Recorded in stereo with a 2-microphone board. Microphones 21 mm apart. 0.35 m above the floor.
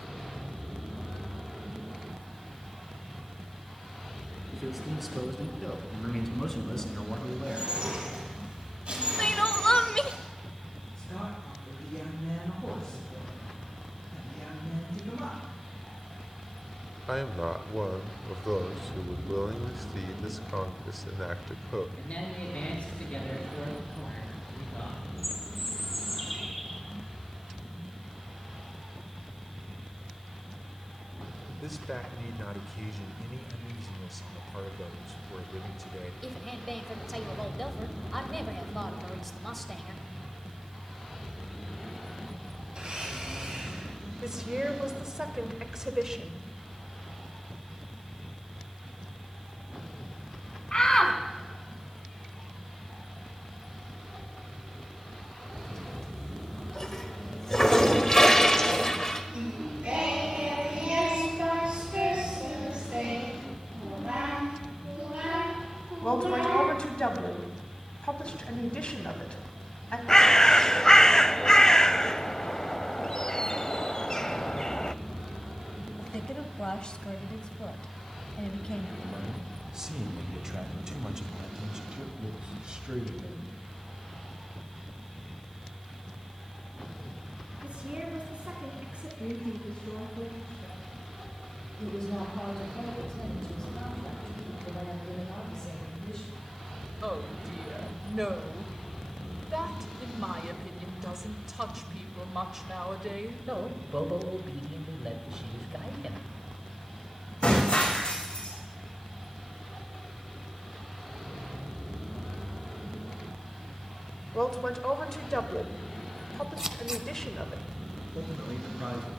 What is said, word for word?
You feel still exposed and killed and remains motionless in your watery lair. They don't love me! Start with the young man a horse. And the young man took him up. I am not one of those who would willingly see this Congress enact a code. And then they advanced together toward the corner to be gone. This fact need not occasion any uneasiness on the part of those who are living today. If it hadn't been for the tale of old Delford, I'd never have thought of Maurice the Mustanger. This year was the second exhibition. Walt went over to Dublin, published an edition of it. At a thicket of brush skirted its foot, and it became familiar. Seeing that he attracted too much of my attention, Kip looked straight at him. This year was the second exhibition. It was not hard to hold attention to his contract to keep the land living on the same condition. Oh dear, no. That, in my opinion, doesn't touch people much nowadays. No, Bobo obediently let the shears guide him. Walt went over to Dublin, published an edition of it. Ultimately, the prize of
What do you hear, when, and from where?
4.5 s a man speaking: 10° right (ahead or behind), 4.5 m; by 7.7 s 50° left (ahead or behind), 3.5 m
7.5 s dishes clattering: 60° right (ahead or behind), 7.5 m
9.2 s crying: 40° left (ahead or behind), 0.6 m
10.9 s a woman speaking: 35° left (ahead or behind), 7.5 m
17.1 s a man speaking: centre (ahead or behind), 0.8 m
22.0 s a man speaking: 75° left (ahead or behind), 7 m
25.2 s a bird: 5° right (ahead or behind), 5 m
31.6 s a man speaking: 5° left (ahead or behind), 1.2 m
36.2 s a woman speaking: 5° left (ahead or behind), 1.8 m
42.8 s a blender: 45° right (ahead or behind), 8 m
44.2 s a woman speaking: 30° right (ahead or behind), 1.6 m
50.7 s a shout: 40° left (ahead or behind), 2.5 m
55.6 s a toilet flushing: 25° left (ahead or behind), 1.7 m
59.3 s singing: 60° right (ahead or behind), 8.5 m
66.0 s a woman speaking: 60° left (ahead or behind), 3 m
70.1 s a bird: 30° left (ahead or behind), 0.5 m
76.0 s a woman speaking: 45° left (ahead or behind), 1.5 m
79.0 s a man speaking: 30° right (ahead or behind), 1.8 m
81.9 s a man speaking: 45° right (ahead or behind), 1.9 m
87.6 s a woman speaking: 75° right (ahead or behind), 3.5 m
89.2 s a woman speaking: 75° left (ahead or behind), 3.5 m
91.8 s a woman speaking: 35° left (ahead or behind), 9 m
97.0 s a woman speaking: 20° right (ahead or behind), 1.6 m
103.5 s a man speaking: 30° right (ahead or behind), 1.8 m
107.4 s breaking glass: 70° left (ahead or behind), 5.5 m
114.3 s a woman speaking: 25° left (ahead or behind), 1.6 m
116.6 s scissors: 30° right (ahead or behind), 1.1 m
118.2 s a man speaking: 75° right (ahead or behind), 4 m